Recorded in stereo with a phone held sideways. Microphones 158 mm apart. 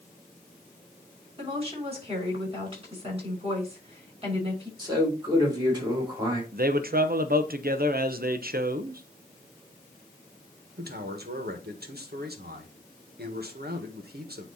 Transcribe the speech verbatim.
The motion was carried without a dissenting voice, and in a few... So good of you to inquire. They would travel about together as they chose. The towers were erected two stories high and were surrounded with heaps of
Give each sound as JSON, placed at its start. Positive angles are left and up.
{"t": 1.4, "sound": "a woman speaking", "side_deg": -35, "distance_m": 6.0}
{"t": 4.8, "sound": "a man speaking", "side_deg": -25, "distance_m": 4.0}
{"t": 6.5, "sound": "a man speaking", "side_deg": -70, "distance_m": 0.9}
{"t": 10.8, "sound": "a man speaking", "side_deg": -80, "distance_m": 1.7}